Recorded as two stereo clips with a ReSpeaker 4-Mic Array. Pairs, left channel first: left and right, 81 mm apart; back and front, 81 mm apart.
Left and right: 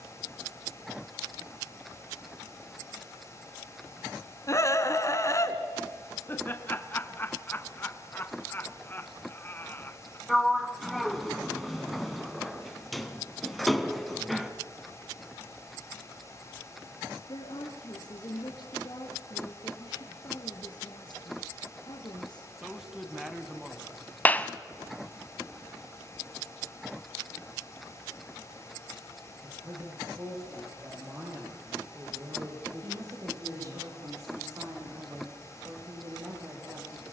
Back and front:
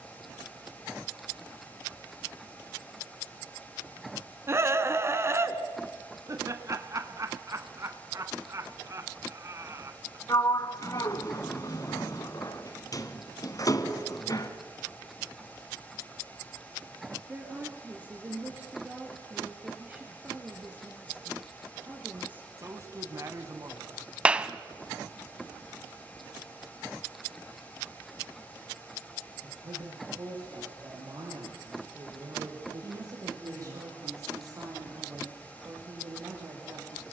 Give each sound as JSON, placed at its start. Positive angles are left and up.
{"t": 4.5, "sound": "a scream", "azimuth_deg": 50, "distance_m": 1.7}
{"t": 6.3, "sound": "laughter", "azimuth_deg": 35, "distance_m": 1.5}
{"t": 10.3, "sound": "a sliding door", "azimuth_deg": 180, "distance_m": 1.2}
{"t": 17.3, "sound": "a woman speaking", "azimuth_deg": 70, "distance_m": 3.0}
{"t": 22.6, "sound": "a man speaking", "azimuth_deg": -5, "distance_m": 1.5}
{"t": 24.2, "sound": "a clap", "azimuth_deg": 55, "distance_m": 0.9}
{"t": 29.4, "sound": "a man speaking", "azimuth_deg": -40, "distance_m": 7.5}
{"t": 32.8, "sound": "a woman speaking", "azimuth_deg": -45, "distance_m": 6.5}